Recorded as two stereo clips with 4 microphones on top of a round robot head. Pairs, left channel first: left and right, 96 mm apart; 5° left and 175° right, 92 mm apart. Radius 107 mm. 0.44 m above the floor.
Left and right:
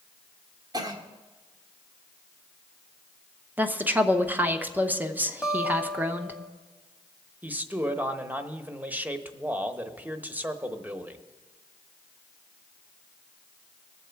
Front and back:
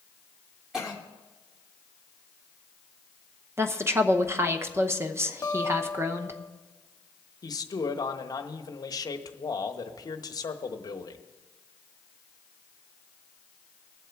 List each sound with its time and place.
0.7 s a cough: 100° right, 1.8 m
3.6 s a woman speaking: 145° right, 0.9 m
5.4 s a guitar: 5° right, 1.3 m
7.4 s a man speaking: 25° right, 1.0 m